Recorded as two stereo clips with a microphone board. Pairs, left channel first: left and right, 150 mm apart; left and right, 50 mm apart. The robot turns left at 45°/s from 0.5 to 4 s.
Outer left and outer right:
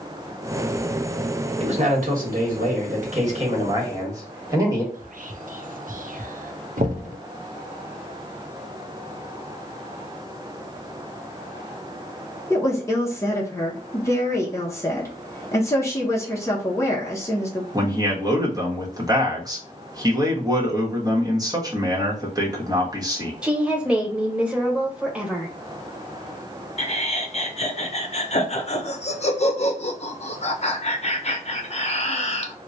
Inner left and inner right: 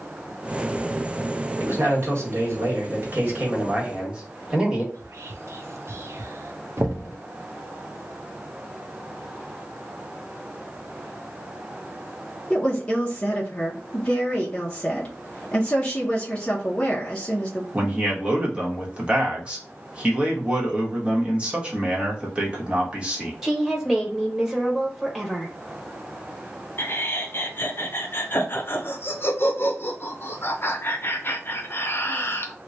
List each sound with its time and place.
1.6 s a man speaking: 50° right, 1.5 m; by 4.8 s 155° right, 1.5 m
4.9 s whispering: 65° right (ahead or behind), 0.6 m
6.8 s knocking: 60° right (ahead or behind), 0.7 m
12.5 s a woman speaking: 20° left (ahead or behind), 0.7 m
17.7 s a man speaking: 25° right (ahead or behind), 1.1 m
23.4 s a woman speaking: 10° right (ahead or behind), 1.3 m
26.8 s laughter: 45° left (ahead or behind), 0.7 m